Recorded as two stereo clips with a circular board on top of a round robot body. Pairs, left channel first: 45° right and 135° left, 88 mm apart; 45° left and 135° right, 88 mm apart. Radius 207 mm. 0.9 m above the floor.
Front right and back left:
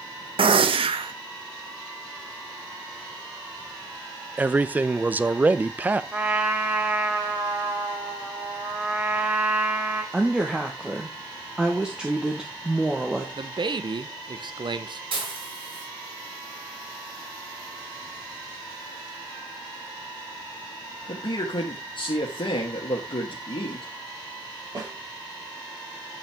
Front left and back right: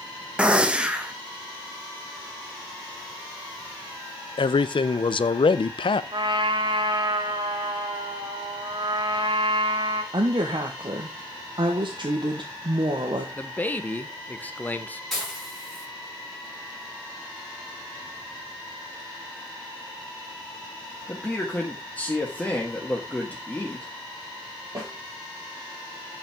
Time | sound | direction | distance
0.4 | a gunshot | 145° left | 0.6 m
4.4 | a man speaking | 65° left | 0.5 m
6.1 | a trumpet | 160° right | 2.5 m
10.1 | a woman speaking | 145° right | 1.3 m
13.4 | a man speaking | 115° left | 0.9 m
15.1 | dishes clattering | 135° left | 6 m
21.1 | a man speaking | 30° right | 1.5 m
24.8 | a snare drum | 175° left | 5 m